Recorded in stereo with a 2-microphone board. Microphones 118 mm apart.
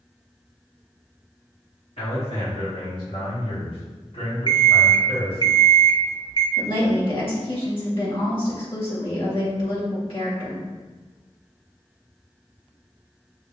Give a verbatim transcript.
Alexandra means nine years, during which time the Pharisee. But lately, the executions have been almost exclusively of a political character.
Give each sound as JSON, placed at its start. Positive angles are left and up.
{"t": 2.0, "sound": "a man speaking", "side_deg": 70, "distance_m": 1.7}
{"t": 4.5, "sound": "an alarm clock", "side_deg": -45, "distance_m": 0.6}
{"t": 6.6, "sound": "a woman speaking", "side_deg": 50, "distance_m": 1.8}